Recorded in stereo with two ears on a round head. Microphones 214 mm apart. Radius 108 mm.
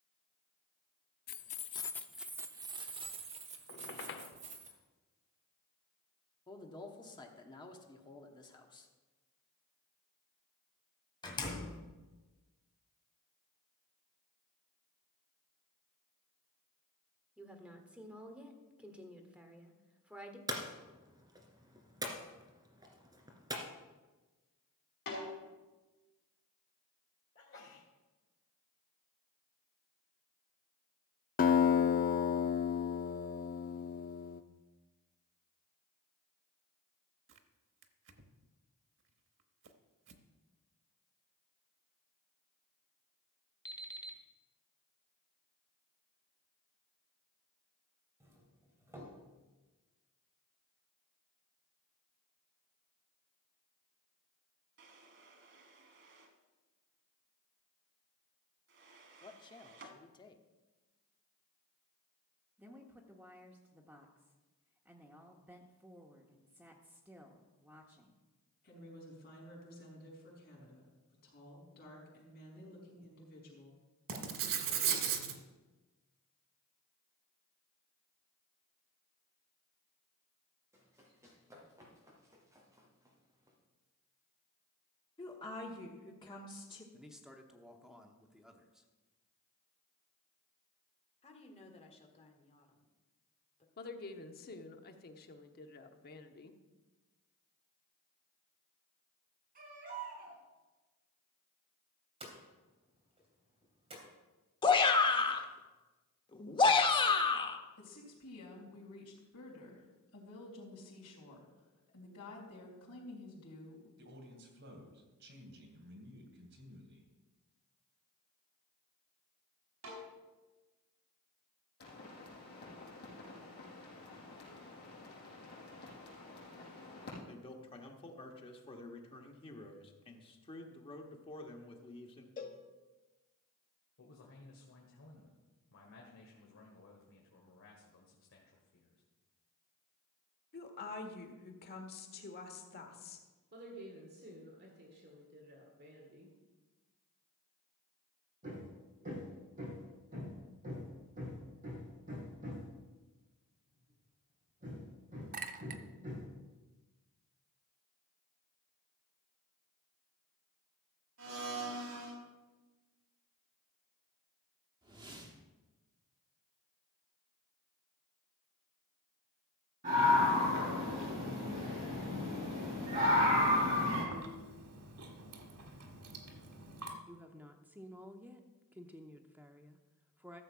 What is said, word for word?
Oh, the doleful sight that now is to behold at this house. You have not seen all yet, continued Faria, for I did... What channel should we take? Then we put the wires to the box, and they all bent forward and sat still, watching. Henry was a fine representative for Canada, a tall, dark, and manly-looking individual. Who are you who comes to... Then he started to walk on with the others. How do you know that I shall die in the autumn? But Mother gave in soon. I think she only did it out of vanity. At six p m we reached Burdur, a village on the seashore, and the guide there claiming his due. The audience flowed, changing and renewed continually. Built triumphal arches for their returning heroes and strewed the road before them with leaves and... What was the hyena swine telling them? My imagination was running away with me into a morass of unsubstantial fears. Who are you who comes to us thus? Mother gave in soon. I think she only did it out of vanity. You have not seen all yet, continued Faria, for I...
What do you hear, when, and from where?
1.3 s keys jangling: 40° left (ahead or behind), 0.5 m; by 4.7 s 35° right (ahead or behind), 1.9 m
3.7 s a squeak: 50° left (ahead or behind), 0.9 m
6.5 s a man speaking: 20° left (ahead or behind), 1.2 m
11.2 s a door slam: 20° left (ahead or behind), 2 m
17.4 s a woman speaking: 5° right (ahead or behind), 1.5 m
20.5 s hammering: 15° right (ahead or behind), 1.9 m
25.1 s a snare drum: 45° left (ahead or behind), 5.5 m
27.4 s a sneeze: 50° left (ahead or behind), 1.7 m
31.4 s a guitar: 35° left (ahead or behind), 0.5 m
37.3 s tearing paper: 50° right (ahead or behind), 1.0 m
43.6 s an alarm clock: 15° left (ahead or behind), 0.9 m
48.2 s a doorbell: 10° right (ahead or behind), 3 m
54.8 s a drawer: 50° right (ahead or behind), 1.5 m
59.2 s a man speaking: 20° left (ahead or behind), 0.8 m
62.6 s a woman speaking: 5° right (ahead or behind), 0.9 m
68.6 s a woman speaking: 45° left (ahead or behind), 5.5 m
74.1 s writing: 55° right (ahead or behind), 1.4 m
80.7 s running footsteps: 15° right (ahead or behind), 5.5 m
85.2 s a woman speaking: 20° left (ahead or behind), 1.2 m
86.9 s a man speaking: centre (ahead or behind), 0.9 m
91.2 s a woman speaking: 30° left (ahead or behind), 1.8 m
93.8 s a woman speaking: 40° left (ahead or behind), 0.9 m
99.5 s a baby crying: 40° right (ahead or behind), 4.5 m
102.2 s hammering: 25° right (ahead or behind), 3 m
104.6 s a shout: 20° left (ahead or behind), 1.0 m
107.8 s a woman speaking: 70° left (ahead or behind), 3.5 m
114.0 s a man speaking: 50° right (ahead or behind), 3 m
119.8 s a snare drum: 70° right (ahead or behind), 4.5 m
121.8 s a pop: 45° left (ahead or behind), 5 m
127.3 s a man speaking: 20° left (ahead or behind), 1.2 m
132.4 s a cowbell: 35° left (ahead or behind), 1.2 m
134.0 s a man speaking: 60° left (ahead or behind), 1.9 m
140.5 s a woman speaking: 40° left (ahead or behind), 1.5 m
143.5 s a woman speaking: 45° right (ahead or behind), 1.9 m
148.4 s hammering: 35° right (ahead or behind), 7 m
155.3 s a clink: 35° right (ahead or behind), 0.7 m
161.2 s a blender: 60° right (ahead or behind), 2.5 m
164.8 s a whoosh: 20° right (ahead or behind), 1.4 m
169.8 s a scream: 35° right (ahead or behind), 6.5 m
174.1 s chewing: 65° right (ahead or behind), 1.4 m
177.1 s a woman speaking: 5° right (ahead or behind), 0.7 m